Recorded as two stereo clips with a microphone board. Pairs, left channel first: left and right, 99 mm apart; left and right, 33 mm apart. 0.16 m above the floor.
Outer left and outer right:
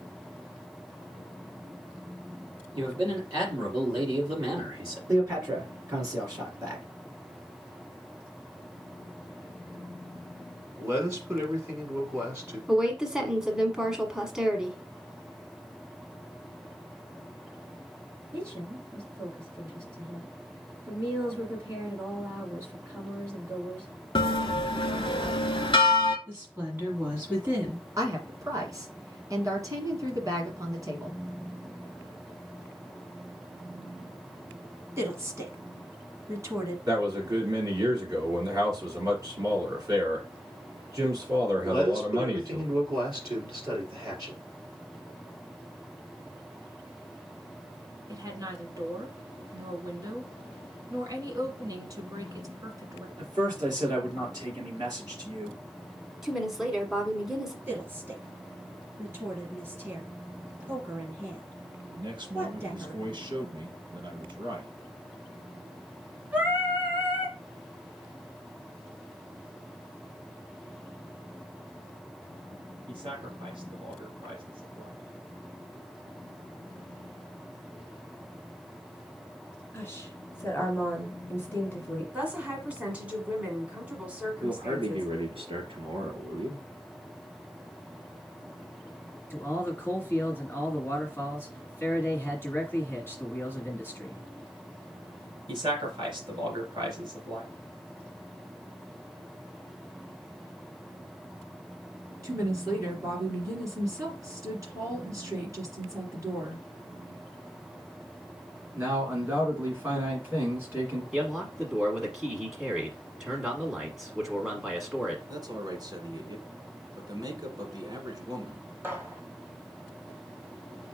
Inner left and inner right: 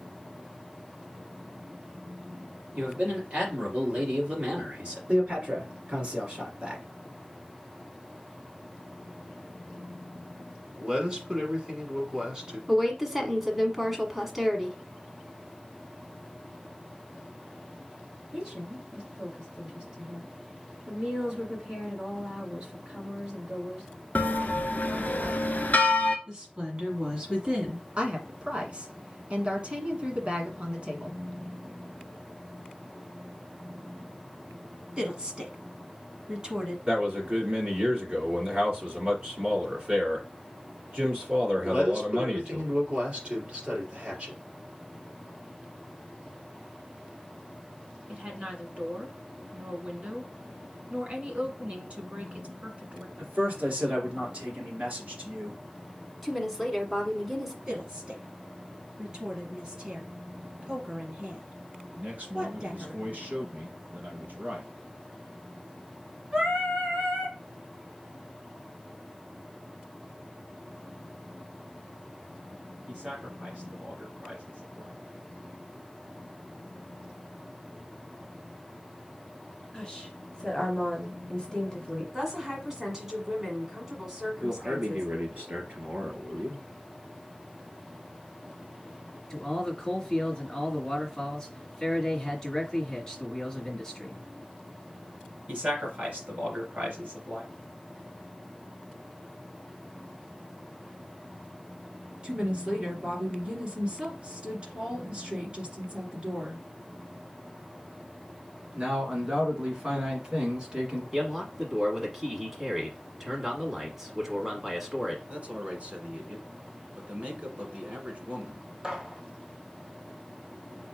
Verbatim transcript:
You have been an admirable lady of the manor, he said. Cleopatra, Conseil shot back. Let us put everything into a glass tube. Await the sentence of impartial posterity. Kitchen was focused interest to him. The meals were prepared at all hours for comers and goers. The splendor was within. I have the price. And D'Artagnan threw the bag upon the table. Fiddlestick, retorted. That was a good many years ago when the house was a much smaller affair. Jim's father had Let a lot of money to... Let us put everything into a glass tube to study the hatchet. It had neither door, nor window, nor any opening to break its perfect work. At first I said I would not take any message to you. Two minutes later, Bobby McGinnis... Fiddlestick, retorted Miss Terry, poker in hand. Next moment, his voice showed me that I was right. He sacrificed the vulgar prizes of life. Hush, said Armand instinctively. Thus a high percentage of women in comfortable circumstances... You'll hardly be ready to start tomorrow, will you? To all the coal fields and all the waterfalls, Faraday had directly hitched the wheels of industry. He sacrificed the vulgar prizes of life. Two minutes later, Bobby McGinnis himself stood tall and straight just inside the door. Now undoubtedly finite things taken... He unlocked the door with a key he carried, turned on the lights, which were run by a storage. That's all right, said the idiot. But the makeup of the average woman...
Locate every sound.
2.7 s a man speaking: 40° right (ahead or behind), 3 m
5.1 s a man speaking: 35° right (ahead or behind), 2.5 m
10.8 s a man speaking: 15° right (ahead or behind), 1.5 m
12.7 s a woman speaking: 5° right (ahead or behind), 1.2 m
18.3 s a woman speaking: 25° right (ahead or behind), 1.9 m
24.1 s a bell: 55° left (ahead or behind), 0.7 m
26.3 s a woman speaking: 20° right (ahead or behind), 1.7 m
28.0 s a woman speaking: 35° right (ahead or behind), 1.4 m
35.0 s a woman speaking: 25° right (ahead or behind), 1.1 m
36.9 s a man speaking: 35° right (ahead or behind), 2.5 m
41.6 s a man speaking: 40° right (ahead or behind), 3 m
48.1 s a woman speaking: 35° right (ahead or behind), 1.3 m
53.2 s a man speaking: 40° right (ahead or behind), 3 m
56.2 s a woman speaking: 5° right (ahead or behind), 1.2 m
57.7 s a woman speaking: 25° right (ahead or behind), 2.5 m
61.9 s a man speaking: 50° right (ahead or behind), 2.0 m
66.3 s singing: 15° right (ahead or behind), 2 m
72.9 s a man speaking: 50° right (ahead or behind), 2.5 m
79.7 s a woman speaking: 20° left (ahead or behind), 1.5 m
82.1 s a woman speaking: 15° right (ahead or behind), 1.6 m
84.4 s a man speaking: 60° right (ahead or behind), 3 m
89.3 s a man speaking: 25° left (ahead or behind), 1.7 m
95.5 s a man speaking: 50° right (ahead or behind), 3 m
102.2 s a woman speaking: 35° right (ahead or behind), 2 m
108.8 s a man speaking: 20° right (ahead or behind), 1.7 m
111.1 s a man speaking: 5° right (ahead or behind), 1.1 m
115.3 s a man speaking: 40° right (ahead or behind), 1.3 m
118.8 s a gunshot: 25° right (ahead or behind), 1.0 m